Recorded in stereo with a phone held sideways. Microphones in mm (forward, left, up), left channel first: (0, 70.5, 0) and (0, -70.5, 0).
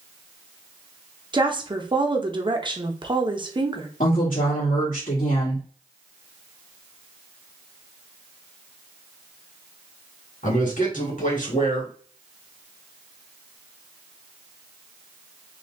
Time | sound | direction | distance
1.3 | a woman speaking | 35° right (ahead or behind) | 0.9 m
4.0 | a woman speaking | 65° left (ahead or behind) | 1.8 m
10.4 | a man speaking | 65° left (ahead or behind) | 2 m